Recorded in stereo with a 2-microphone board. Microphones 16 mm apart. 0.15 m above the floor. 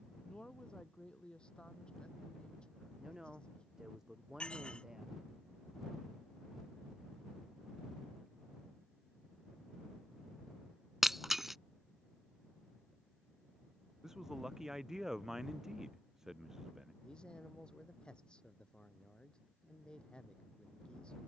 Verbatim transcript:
Nor was I greatly astonished at the nature of No, no, decision. There was but one man there. This was a lucky idea of mine indeed, said Missus Bennet. These animals were the pests of the farmyards, and made havoc with the geese,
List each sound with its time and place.
0.2 s a woman speaking: 70° left (ahead or behind)
3.0 s a woman speaking: 35° right (ahead or behind)
4.4 s dishes clattering: 85° left
11.0 s breaking glass: 10° right (ahead or behind)
14.0 s a man speaking: 30° right (ahead or behind)
17.0 s a man speaking: 65° left (ahead or behind)